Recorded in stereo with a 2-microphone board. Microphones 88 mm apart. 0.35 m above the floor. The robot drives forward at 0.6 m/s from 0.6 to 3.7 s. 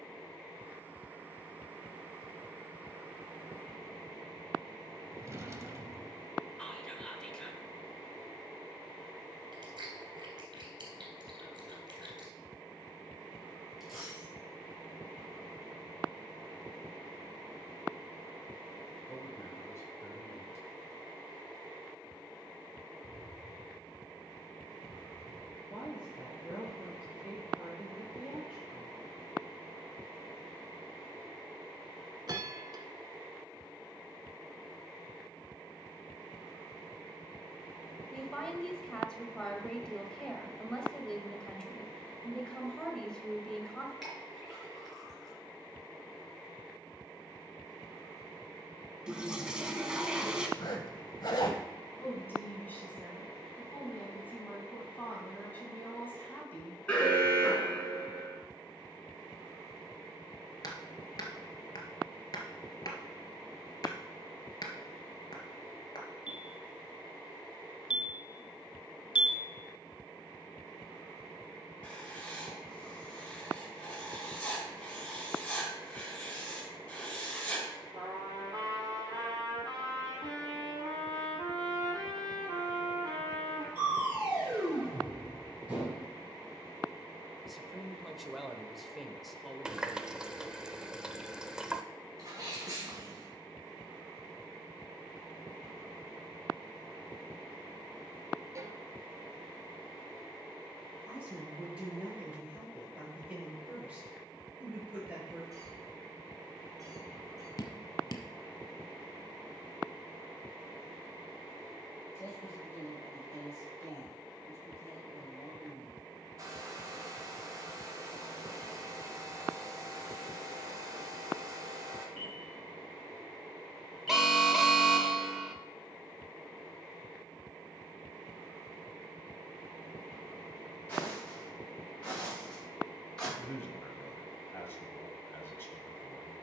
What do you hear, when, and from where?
5.1 s a drawer: 35° right (ahead or behind), 0.9 m
6.6 s whispering: 10° left (ahead or behind), 1.2 m
9.5 s chewing: 60° right (ahead or behind), 3 m
13.8 s a dropped coin: centre (ahead or behind), 3.5 m
19.1 s a man speaking: 30° left (ahead or behind), 4.5 m
23.0 s an explosion: 75° right (ahead or behind), 0.7 m
25.7 s a woman speaking: 15° right (ahead or behind), 5 m
32.3 s a bell: 50° right (ahead or behind), 1.4 m
38.1 s a woman speaking: 10° left (ahead or behind), 1.8 m
44.0 s a clink: centre (ahead or behind), 4.5 m
49.1 s a toilet flushing: 10° right (ahead or behind), 1.1 m
50.6 s a zipper: 55° left (ahead or behind), 1.3 m
52.0 s a woman speaking: 25° left (ahead or behind), 2.5 m
56.9 s an alarm: 15° left (ahead or behind), 3.5 m
60.6 s hammering: 50° left (ahead or behind), 1.7 m
66.3 s a bell: 85° left, 1.4 m
71.8 s writing: 10° left (ahead or behind), 3.5 m
77.9 s a trumpet: 55° right (ahead or behind), 3.5 m
83.8 s crushing: 15° right (ahead or behind), 5 m
87.5 s a man speaking: centre (ahead or behind), 0.9 m
89.7 s a running tap: 10° right (ahead or behind), 0.7 m
92.2 s a sneeze: 45° right (ahead or behind), 3 m
98.5 s a violin: 40° right (ahead or behind), 0.9 m
101.0 s a woman speaking: 10° right (ahead or behind), 6 m
105.5 s a cough: 45° right (ahead or behind), 2.5 m
107.6 s dripping: 50° left (ahead or behind), 0.8 m
112.2 s a man speaking: 25° left (ahead or behind), 5.5 m
116.4 s a hair dryer: 45° right (ahead or behind), 1.9 m
122.2 s a bell: 5° left (ahead or behind), 4.5 m
124.1 s an alarm: 5° right (ahead or behind), 1.1 m
130.9 s footsteps: 25° left (ahead or behind), 4.5 m; by 133.3 s 10° left (ahead or behind), 6.5 m
133.4 s a man speaking: 30° left (ahead or behind), 1.7 m